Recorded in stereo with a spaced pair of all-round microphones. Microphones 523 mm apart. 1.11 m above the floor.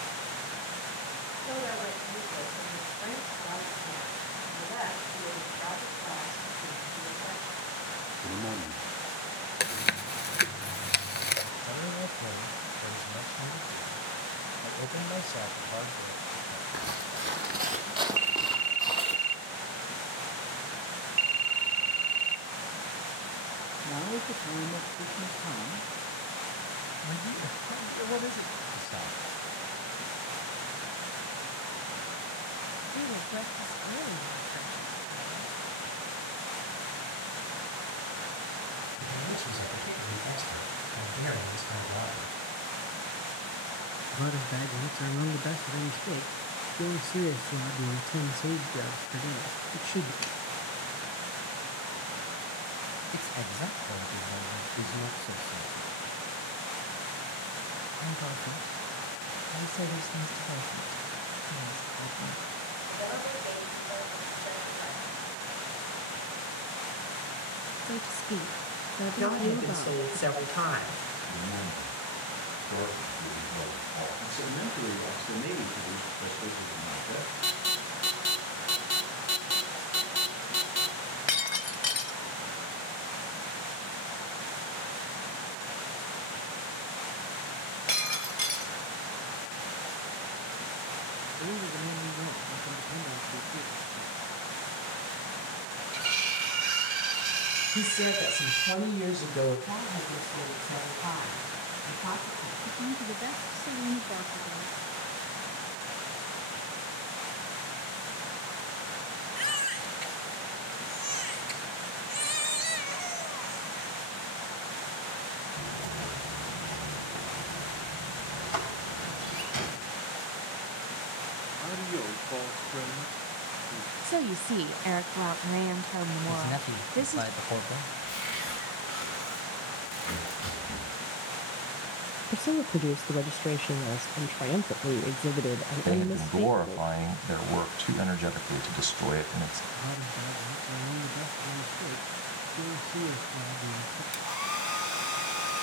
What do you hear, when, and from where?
1.4 s a woman speaking: 5° left (ahead or behind), 8.5 m; by 7.6 s 10° left (ahead or behind), 12 m
8.2 s a man speaking: 5° right (ahead or behind), 2.5 m
9.6 s chewing: 20° left (ahead or behind), 0.6 m
11.6 s a man speaking: 75° left (ahead or behind), 1.4 m
16.7 s footsteps: 30° right (ahead or behind), 1.8 m; by 19.2 s 15° left (ahead or behind), 1.5 m
18.2 s a phone ringing: 65° right (ahead or behind), 1.0 m
23.8 s a man speaking: 10° left (ahead or behind), 1.8 m
27.0 s a man speaking: 55° left (ahead or behind), 0.8 m
32.9 s a woman speaking: 60° left (ahead or behind), 0.7 m
39.0 s a man speaking: 25° left (ahead or behind), 7 m
44.1 s a man speaking: 25° left (ahead or behind), 0.9 m
50.2 s a clap: 25° right (ahead or behind), 3 m
53.1 s a man speaking: 65° left (ahead or behind), 0.9 m
58.0 s a woman speaking: 70° left (ahead or behind), 1.5 m
62.9 s a woman speaking: 60° left (ahead or behind), 3.5 m
67.9 s a woman speaking: 25° left (ahead or behind), 1.2 m
69.2 s a woman speaking: 25° left (ahead or behind), 4.5 m
71.3 s a man speaking: 35° left (ahead or behind), 8.5 m
74.2 s a man speaking: 10° left (ahead or behind), 10 m
77.4 s an alarm: 30° left (ahead or behind), 1.3 m
81.3 s breaking glass: 55° left (ahead or behind), 0.7 m
87.9 s breaking glass: 65° left (ahead or behind), 3.5 m
91.4 s a man speaking: 25° right (ahead or behind), 1.0 m
95.9 s cutlery clinking: 60° right (ahead or behind), 0.6 m
97.8 s a woman speaking: 25° left (ahead or behind), 4.5 m
99.7 s a woman speaking: 40° left (ahead or behind), 9 m
102.7 s a woman speaking: 20° right (ahead or behind), 1.4 m
109.3 s a baby crying: 40° right (ahead or behind), 1.6 m
115.6 s a bird: 80° left, 6.5 m
119.5 s a gunshot: 35° right (ahead or behind), 1.3 m
121.6 s a man speaking: 5° left (ahead or behind), 2 m
124.0 s a woman speaking: 45° right (ahead or behind), 0.5 m
126.3 s a man speaking: 55° left (ahead or behind), 1.1 m
128.0 s a cupboard door: 35° left (ahead or behind), 3.5 m
132.3 s a woman speaking: 15° left (ahead or behind), 0.5 m
135.8 s a man speaking: 55° right (ahead or behind), 1.1 m
139.8 s a man speaking: 40° right (ahead or behind), 0.9 m
144.1 s a hair dryer: 35° left (ahead or behind), 1.1 m